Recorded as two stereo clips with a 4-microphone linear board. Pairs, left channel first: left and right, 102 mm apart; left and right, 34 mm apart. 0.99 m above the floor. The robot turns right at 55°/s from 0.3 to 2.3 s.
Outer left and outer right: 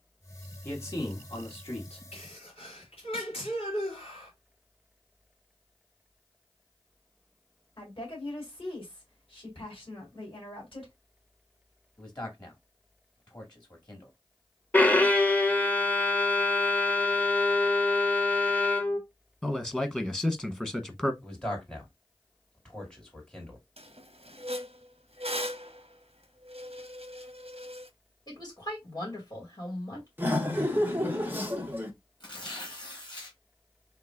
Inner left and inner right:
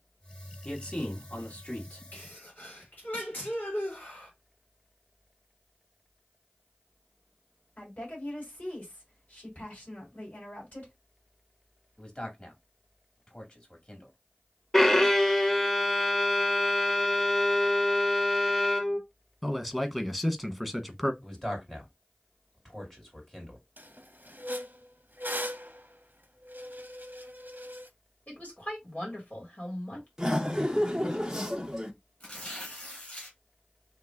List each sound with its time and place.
0.7 s a man speaking: 20° left, 1.8 m; by 2.0 s 95° left, 1.8 m
2.1 s a sneeze: 85° left, 3.5 m; by 4.3 s 75° left (ahead or behind), 3.5 m
7.8 s a woman speaking: 60° left (ahead or behind), 3.5 m
12.0 s a man speaking: 45° left (ahead or behind), 2 m
14.7 s a violin: 15° left (ahead or behind), 0.6 m
19.4 s a man speaking: 5° left (ahead or behind), 1.0 m
21.2 s a man speaking: 10° left (ahead or behind), 2.5 m
23.8 s a squeak: 80° right, 0.7 m
28.3 s a woman speaking: 45° left (ahead or behind), 2 m
30.2 s laughter: 20° right (ahead or behind), 1.2 m
32.2 s tearing paper: 50° left (ahead or behind), 2.5 m